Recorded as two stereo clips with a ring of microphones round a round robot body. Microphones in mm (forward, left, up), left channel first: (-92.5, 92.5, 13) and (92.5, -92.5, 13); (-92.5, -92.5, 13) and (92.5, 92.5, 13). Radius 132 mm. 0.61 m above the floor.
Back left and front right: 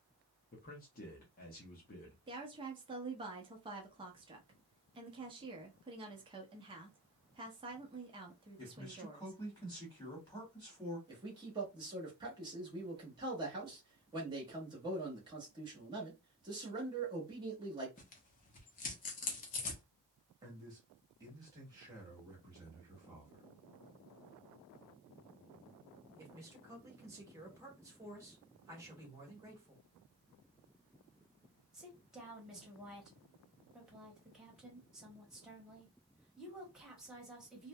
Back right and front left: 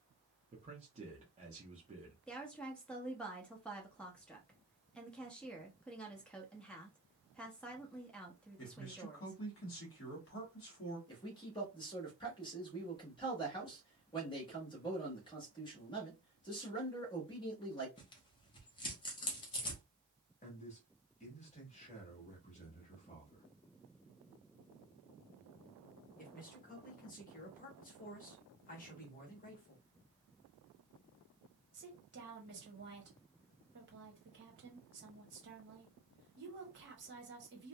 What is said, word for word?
The prince did as he was bid. The hours dragged slowly by till five o'clock struck, and the cashier, putting on his coat and hat, passed silently out through the if swing Mister doors. If Mister Copley can secure apartments for... If we keep up this sort of practices, we will compel the House, when they come to vote on the constitutional amendment, to surrender obediently like... And this indistinct shadow represented her father. If Mister Copley can secure apartments for us, I shall be more than grateful. Sit down, Mister Wyatt, replied the captain, somewhat sternly. You will capsize us if you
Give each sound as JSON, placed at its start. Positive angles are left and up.
{"t": 0.5, "sound": "a man speaking", "azimuth_deg": 100, "distance_m": 0.7}
{"t": 2.3, "sound": "a woman speaking", "azimuth_deg": -55, "distance_m": 0.7}
{"t": 8.6, "sound": "a man speaking", "azimuth_deg": -145, "distance_m": 1.3}
{"t": 11.1, "sound": "a man speaking", "azimuth_deg": -90, "distance_m": 1.2}
{"t": 18.0, "sound": "tearing paper", "azimuth_deg": 165, "distance_m": 0.7}
{"t": 20.4, "sound": "a man speaking", "azimuth_deg": -105, "distance_m": 1.3}
{"t": 26.2, "sound": "a man speaking", "azimuth_deg": -115, "distance_m": 1.2}
{"t": 31.7, "sound": "a woman speaking", "azimuth_deg": 40, "distance_m": 1.1}